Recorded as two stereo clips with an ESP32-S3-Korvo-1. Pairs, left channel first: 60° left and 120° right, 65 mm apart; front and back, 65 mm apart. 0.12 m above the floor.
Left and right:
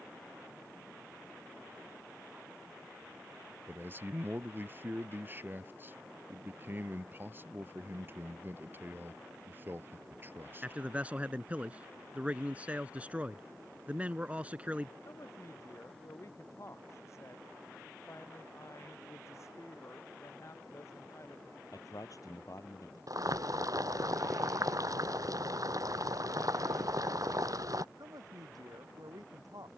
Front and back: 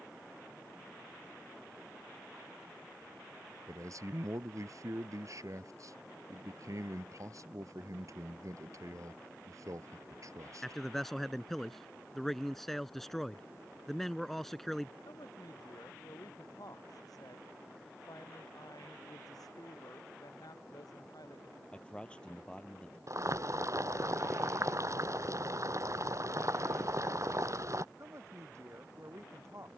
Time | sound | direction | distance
3.7 | a man speaking | 170° right | ?
10.6 | a man speaking | 85° right | ?
15.0 | a woman speaking | 15° left | ?
21.7 | a man speaking | 70° left | ?
23.1 | boiling | 145° right | ?
27.9 | a woman speaking | 140° right | ?